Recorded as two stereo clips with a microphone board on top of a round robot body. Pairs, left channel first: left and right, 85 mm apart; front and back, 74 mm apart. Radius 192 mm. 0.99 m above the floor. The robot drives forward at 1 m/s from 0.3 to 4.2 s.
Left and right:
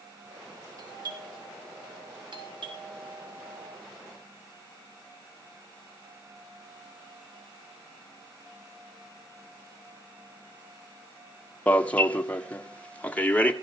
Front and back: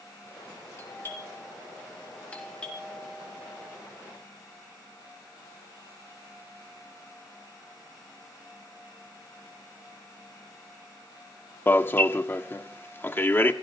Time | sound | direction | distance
0.8 | a doorbell | 55° right | 5 m
11.7 | an alarm | 30° left | 1.7 m